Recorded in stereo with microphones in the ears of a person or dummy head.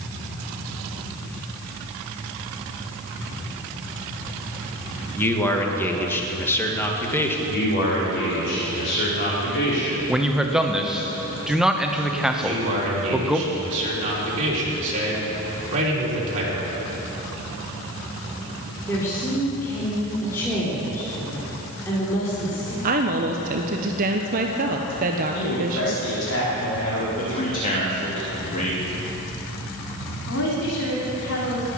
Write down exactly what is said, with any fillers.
You are engaged in a certain occupation. You are engaged in a certain occupation. When you have done this, do not enter the castle, you are engaged but go in a certain occupation. Say, writing of the title. There soon came a change, and Moses. I'm almost tempted to dance myself, said Doctor Fisher. Attack, but the return. Great. Always be sure to tell us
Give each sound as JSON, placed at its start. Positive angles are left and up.
{"t": 5.1, "sound": "a man speaking", "side_deg": 10, "distance_m": 1.9}
{"t": 7.5, "sound": "a man speaking", "side_deg": 60, "distance_m": 4.5}
{"t": 10.1, "sound": "a man speaking", "side_deg": 0, "distance_m": 1.0}
{"t": 12.4, "sound": "a man speaking", "side_deg": -40, "distance_m": 4.5}
{"t": 18.9, "sound": "a woman speaking", "side_deg": 15, "distance_m": 3.0}
{"t": 22.8, "sound": "a woman speaking", "side_deg": -50, "distance_m": 0.8}
{"t": 25.3, "sound": "a man speaking", "side_deg": 90, "distance_m": 3.0}
{"t": 27.2, "sound": "a man speaking", "side_deg": 45, "distance_m": 3.0}
{"t": 30.3, "sound": "a woman speaking", "side_deg": 85, "distance_m": 3.0}